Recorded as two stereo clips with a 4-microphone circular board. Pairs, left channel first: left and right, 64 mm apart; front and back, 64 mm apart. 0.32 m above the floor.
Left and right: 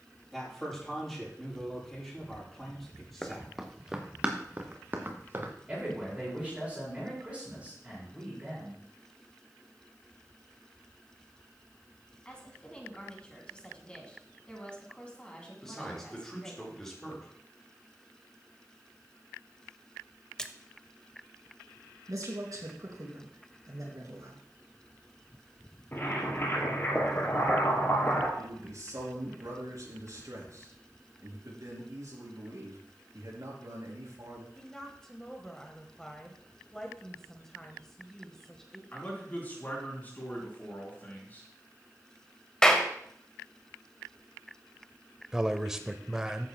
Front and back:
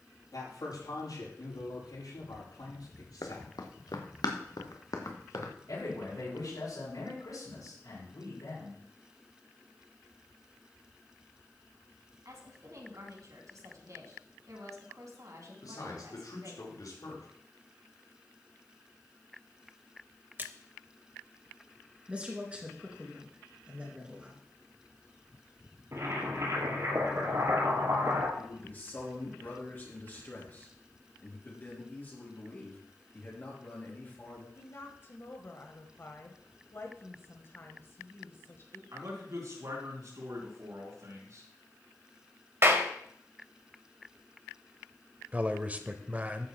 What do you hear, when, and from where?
0.3 s a man speaking: 5° left, 7.5 m
3.2 s running footsteps: 5° left, 1.7 m; by 5.5 s 35° right, 2.5 m
5.7 s a man speaking: 20° right, 6.5 m
12.2 s a woman speaking: 165° left, 3 m
15.6 s a man speaking: 5° left, 5 m
20.4 s a splash: 160° left, 0.8 m
22.1 s a man speaking: 110° right, 3.5 m
25.9 s boiling: 140° left, 3.5 m
28.4 s a man speaking: 60° right, 4.5 m
34.5 s a woman speaking: 10° left, 1.7 m
38.9 s a man speaking: 150° left, 4 m
42.6 s a clap: 165° left, 1.3 m
45.3 s a man speaking: 160° right, 0.9 m